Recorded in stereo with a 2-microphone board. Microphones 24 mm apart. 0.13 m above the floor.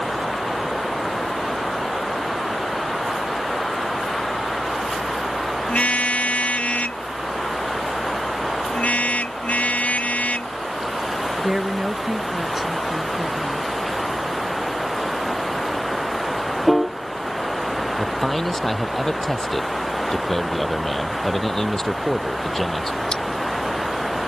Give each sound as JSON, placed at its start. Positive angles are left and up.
{"t": 5.7, "sound": "a car horn", "side_deg": 70}
{"t": 11.4, "sound": "a woman speaking", "side_deg": -20}
{"t": 16.7, "sound": "a piano", "side_deg": -5}
{"t": 18.0, "sound": "a man speaking", "side_deg": 25}
{"t": 23.1, "sound": "chewing", "side_deg": 35}